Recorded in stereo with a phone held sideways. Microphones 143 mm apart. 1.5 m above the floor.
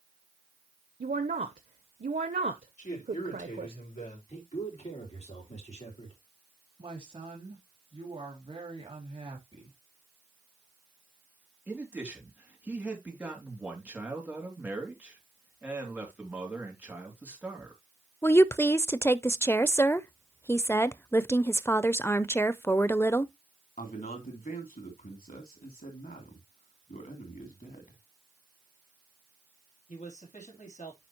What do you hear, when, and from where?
1.0 s a woman speaking: 80° right, 0.8 m
2.8 s a man speaking: 65° left (ahead or behind), 5 m
4.3 s a man speaking: 55° left (ahead or behind), 5 m
6.8 s a woman speaking: 35° right (ahead or behind), 2.5 m
11.7 s a man speaking: 10° right (ahead or behind), 3 m
18.2 s a woman speaking: 15° left (ahead or behind), 0.5 m
23.8 s a man speaking: 75° left (ahead or behind), 3 m
29.9 s a man speaking: 60° left (ahead or behind), 3 m